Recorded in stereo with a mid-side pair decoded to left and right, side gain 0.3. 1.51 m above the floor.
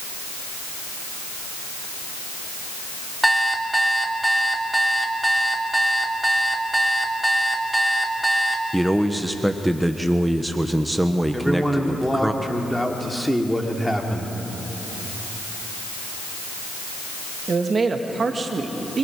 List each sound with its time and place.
3.2 s an alarm clock: 10° right, 2.5 m
8.7 s a man speaking: 10° right, 1.4 m
11.3 s a man speaking: straight ahead, 3 m
17.5 s a man speaking: 50° right, 2.5 m